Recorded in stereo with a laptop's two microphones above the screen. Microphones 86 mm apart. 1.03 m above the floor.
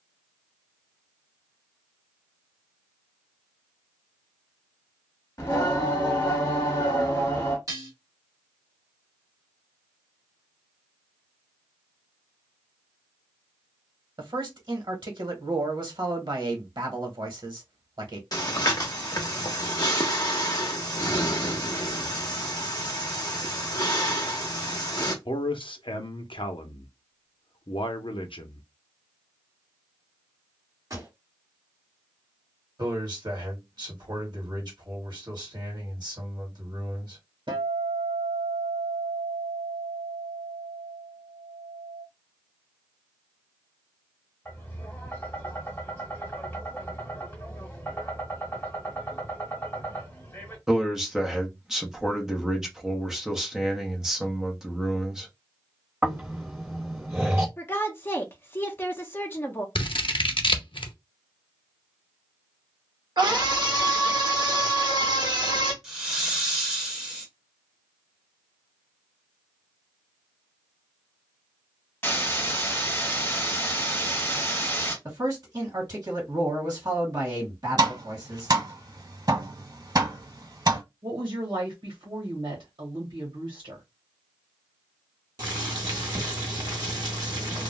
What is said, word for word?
The first inarticulate roar was followed by a babble of voices, like a... Horace M. Callan. Why Religion? Pillars that had supported the ridgepole were still standing in some of the ruins. Pillars that had supported the ridgepole were still standing in some of the ruins. For God's sake, see if there's a surgeon aboard. The first inarticulate roar was followed by a babble of voices. What was your life before you met Olympia Brewster?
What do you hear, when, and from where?
5.4 s singing: 40° left (ahead or behind), 1.0 m
7.7 s dishes clattering: 40° right (ahead or behind), 1.2 m
14.2 s a man speaking: 60° right (ahead or behind), 1.1 m
18.3 s breathing: 45° left (ahead or behind), 0.7 m
25.2 s a man speaking: 70° left (ahead or behind), 0.5 m
30.9 s a pop: 40° right (ahead or behind), 1.3 m
32.8 s a man speaking: 55° right (ahead or behind), 1.4 m
37.5 s a guitar: 65° right (ahead or behind), 1.2 m
44.5 s tapping: 20° left (ahead or behind), 1.3 m
50.7 s a man speaking: 5° right (ahead or behind), 0.7 m
56.0 s snoring: 30° right (ahead or behind), 1.2 m
57.6 s a woman speaking: 25° left (ahead or behind), 0.6 m
59.8 s scissors: 75° left (ahead or behind), 0.5 m
63.2 s a scream: 55° right (ahead or behind), 1.0 m
65.8 s a hiss: 10° right (ahead or behind), 1.0 m
72.0 s a hiss: 25° left (ahead or behind), 1.3 m
75.0 s a man speaking: 45° right (ahead or behind), 1.7 m
77.8 s tapping: 50° right (ahead or behind), 1.4 m
81.0 s a woman speaking: 60° right (ahead or behind), 1.2 m
85.4 s boiling: 50° right (ahead or behind), 1.1 m